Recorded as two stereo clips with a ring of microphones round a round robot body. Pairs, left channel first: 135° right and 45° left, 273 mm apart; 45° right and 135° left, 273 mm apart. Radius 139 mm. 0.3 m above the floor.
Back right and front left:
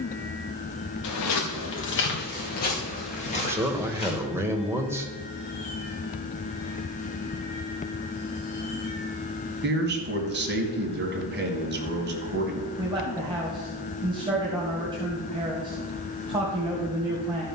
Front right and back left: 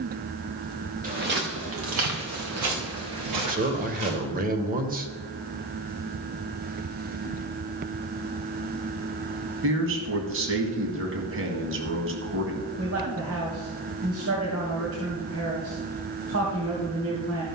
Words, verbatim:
Sir, I had a ram once. Fears for the safety of their companions rose accordingly. We left the house and started on our return to Paris, talking over the new plan.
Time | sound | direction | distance
1.0 | footsteps | 165° right | 2.5 m
3.5 | a man speaking | 120° left | 1.4 m
9.6 | a man speaking | 95° left | 2.5 m
12.8 | a man speaking | 115° left | 2.5 m